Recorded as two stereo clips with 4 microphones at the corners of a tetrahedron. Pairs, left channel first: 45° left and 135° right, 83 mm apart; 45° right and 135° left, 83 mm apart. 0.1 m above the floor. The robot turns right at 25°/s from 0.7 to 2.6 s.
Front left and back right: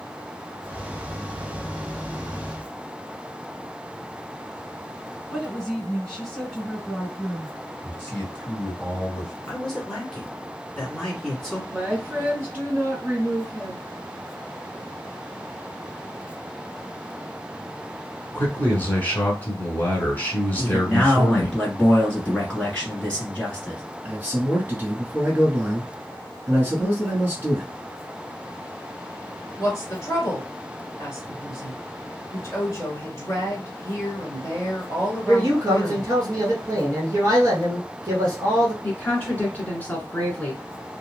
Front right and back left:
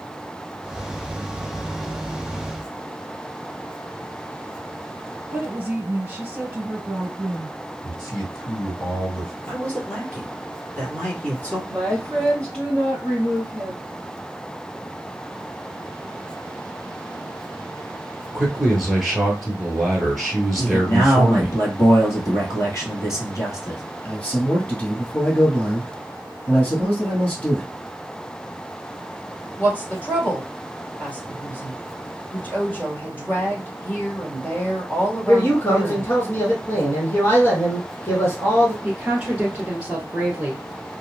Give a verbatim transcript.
When it was evening, she said to her bridegroom, "See it through all the..." What was it lacking that light he had so... My friends, do not remove him. Quickly as I shot to the ladder, she was Even there before now my me. blood boils at the recollection of this injustice. I have some work to do before I go blind, and I suppose that I must do it. What's the trouble? Asked the wizard, which Ojo had dragged here and there, all around. Here you comes and tells me of it plain, and here I let him give us all... He contradicted himself bravely.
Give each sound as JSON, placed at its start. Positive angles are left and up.
{"t": 5.3, "sound": "a woman speaking", "azimuth_deg": 125, "distance_m": 1.6}
{"t": 7.8, "sound": "a man speaking", "azimuth_deg": -30, "distance_m": 2.0}
{"t": 9.4, "sound": "a man speaking", "azimuth_deg": -30, "distance_m": 1.5}
{"t": 11.7, "sound": "a woman speaking", "azimuth_deg": -95, "distance_m": 1.7}
{"t": 18.3, "sound": "a man speaking", "azimuth_deg": 45, "distance_m": 1.2}
{"t": 20.6, "sound": "a man speaking", "azimuth_deg": -25, "distance_m": 1.5}
{"t": 24.1, "sound": "a man speaking", "azimuth_deg": -95, "distance_m": 1.5}
{"t": 29.6, "sound": "a woman speaking", "azimuth_deg": 10, "distance_m": 1.9}
{"t": 35.3, "sound": "a man speaking", "azimuth_deg": -90, "distance_m": 1.8}
{"t": 38.8, "sound": "a woman speaking", "azimuth_deg": 85, "distance_m": 1.6}